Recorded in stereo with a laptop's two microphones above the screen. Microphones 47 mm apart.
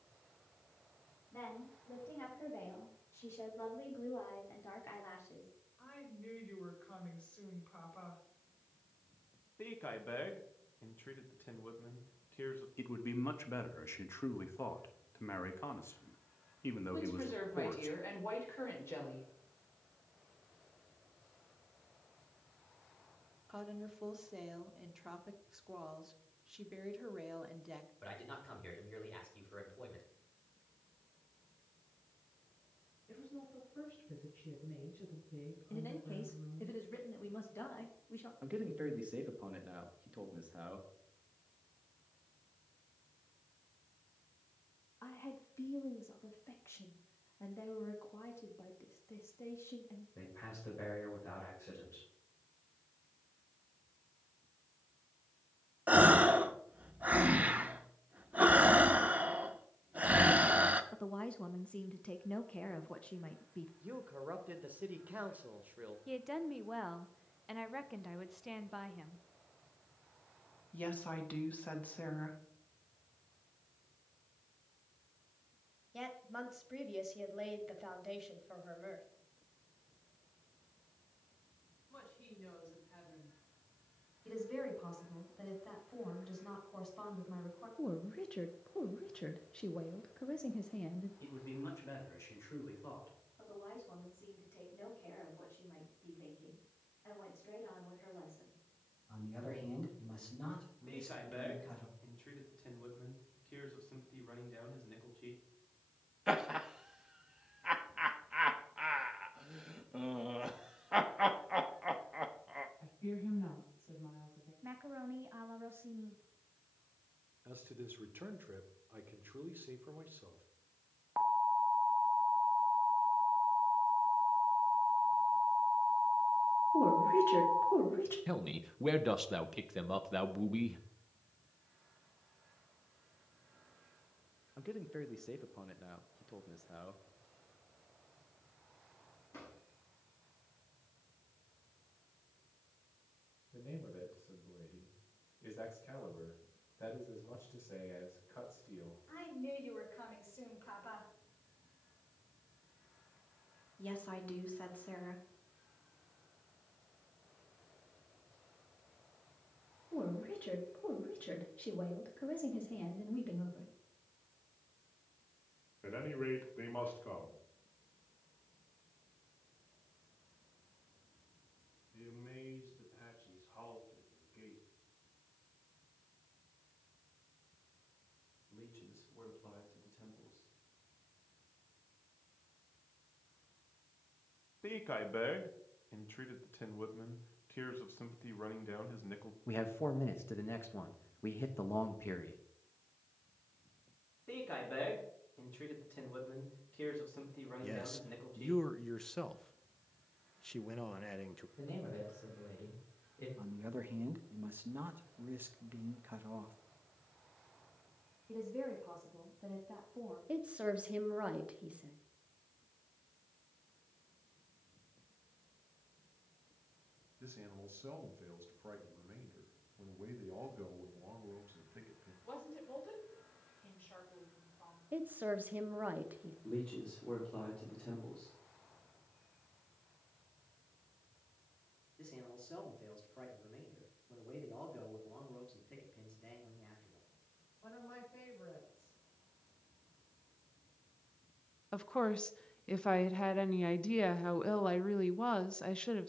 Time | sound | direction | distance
1.3 | a woman speaking | 65° left (ahead or behind) | 4.5 m
5.8 | a woman speaking | 25° left (ahead or behind) | 4 m
9.6 | a man speaking | 45° left (ahead or behind) | 1.2 m
12.8 | a man speaking | 65° left (ahead or behind) | 0.9 m
16.9 | a woman speaking | 75° left (ahead or behind) | 3 m
23.5 | a woman speaking | 10° right (ahead or behind) | 1.3 m
28.0 | a man speaking | 30° left (ahead or behind) | 4 m
33.1 | a woman speaking | 45° left (ahead or behind) | 4.5 m
35.7 | a man speaking | 55° left (ahead or behind) | 1.7 m
38.4 | a man speaking | 30° right (ahead or behind) | 1.2 m
45.0 | a woman speaking | 70° left (ahead or behind) | 1.5 m
50.1 | a man speaking | 85° left | 3.5 m
55.9 | a gasp | 30° right (ahead or behind) | 0.7 m
60.9 | a woman speaking | 25° left (ahead or behind) | 0.7 m
63.8 | a man speaking | 35° right (ahead or behind) | 1.1 m
66.1 | a woman speaking | 5° right (ahead or behind) | 0.5 m
70.7 | a woman speaking | 35° left (ahead or behind) | 1.6 m
75.9 | a woman speaking | 5° right (ahead or behind) | 2 m
81.9 | a woman speaking | 40° left (ahead or behind) | 6 m
84.2 | a woman speaking | 15° left (ahead or behind) | 4 m
87.8 | a woman speaking | 15° left (ahead or behind) | 0.6 m
91.2 | a man speaking | 80° left | 3.5 m
93.4 | a woman speaking | 65° left (ahead or behind) | 5 m
99.1 | a man speaking | 20° left (ahead or behind) | 5.5 m
100.9 | a man speaking | 20° left (ahead or behind) | 2 m
106.3 | laughter | 10° right (ahead or behind) | 0.9 m
112.8 | a woman speaking | 80° left | 5 m
114.6 | a woman speaking | 60° right (ahead or behind) | 1.2 m
117.5 | a man speaking | 50° right (ahead or behind) | 1.0 m
121.2 | an alarm | 40° right (ahead or behind) | 0.8 m
126.7 | a woman speaking | 60° left (ahead or behind) | 2.5 m
128.3 | a man speaking | 10° right (ahead or behind) | 0.6 m
134.6 | a man speaking | 10° left (ahead or behind) | 0.5 m
139.3 | a drawer | 70° left (ahead or behind) | 5 m
143.5 | a man speaking | 75° left (ahead or behind) | 5.5 m
149.1 | a woman speaking | 60° left (ahead or behind) | 3 m
153.8 | a woman speaking | 35° left (ahead or behind) | 2.0 m
159.9 | a woman speaking | 35° left (ahead or behind) | 2 m
165.8 | a man speaking | 45° left (ahead or behind) | 2.5 m
171.9 | a man speaking | 70° left (ahead or behind) | 5.5 m
178.5 | a man speaking | 75° left (ahead or behind) | 4 m
184.6 | a man speaking | 50° left (ahead or behind) | 1.1 m
189.5 | a man speaking | 60° left (ahead or behind) | 1.0 m
194.3 | a man speaking | 45° left (ahead or behind) | 2.5 m
197.6 | a man speaking | 10° left (ahead or behind) | 0.6 m
201.6 | a man speaking | 70° left (ahead or behind) | 4 m
203.4 | a man speaking | 50° right (ahead or behind) | 0.7 m
208.3 | a woman speaking | 15° right (ahead or behind) | 1.7 m
210.3 | a woman speaking | 30° right (ahead or behind) | 1.0 m
217.2 | a man speaking | 60° right (ahead or behind) | 1.3 m
222.2 | a woman speaking | 40° left (ahead or behind) | 5 m
224.9 | a woman speaking | 40° right (ahead or behind) | 0.8 m
226.4 | a man speaking | 20° left (ahead or behind) | 2 m
232.0 | a man speaking | 25° left (ahead or behind) | 3 m
237.6 | a woman speaking | 80° left | 4.5 m
241.7 | a woman speaking | 20° left (ahead or behind) | 0.6 m